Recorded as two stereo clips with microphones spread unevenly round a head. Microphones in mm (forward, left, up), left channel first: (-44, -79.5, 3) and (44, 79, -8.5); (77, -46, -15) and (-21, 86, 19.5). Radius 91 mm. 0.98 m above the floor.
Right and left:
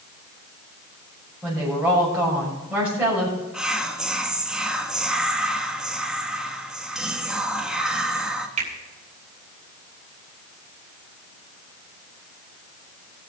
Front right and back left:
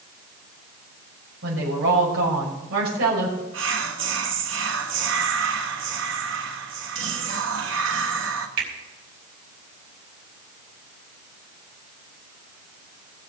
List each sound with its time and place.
1.4 s a woman speaking: 145° left, 6 m
3.5 s whispering: 145° left, 1.9 m
8.6 s a finger snap: 120° left, 5.5 m